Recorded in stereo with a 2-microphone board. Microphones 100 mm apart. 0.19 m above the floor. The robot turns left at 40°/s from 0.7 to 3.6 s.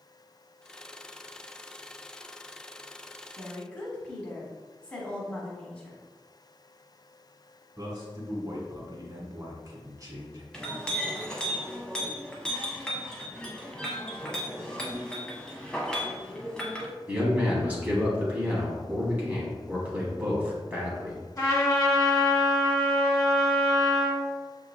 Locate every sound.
3.4 s a woman speaking: 10° left (ahead or behind), 1.2 m
7.8 s a man speaking: 35° right (ahead or behind), 1.6 m
10.5 s a clink: 10° left (ahead or behind), 0.7 m
17.1 s a man speaking: 15° right (ahead or behind), 1.4 m
21.4 s a trumpet: 35° left (ahead or behind), 1.3 m